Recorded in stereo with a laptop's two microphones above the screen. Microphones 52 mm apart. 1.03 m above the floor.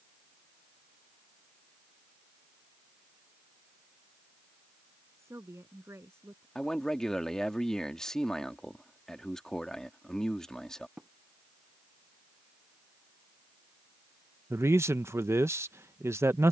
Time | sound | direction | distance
5.2 | a woman speaking | 60° right (ahead or behind) | ?
6.5 | a man speaking | 10° left (ahead or behind) | ?
11.0 | tapping | 20° right (ahead or behind) | ?
14.5 | a man speaking | 55° right (ahead or behind) | ?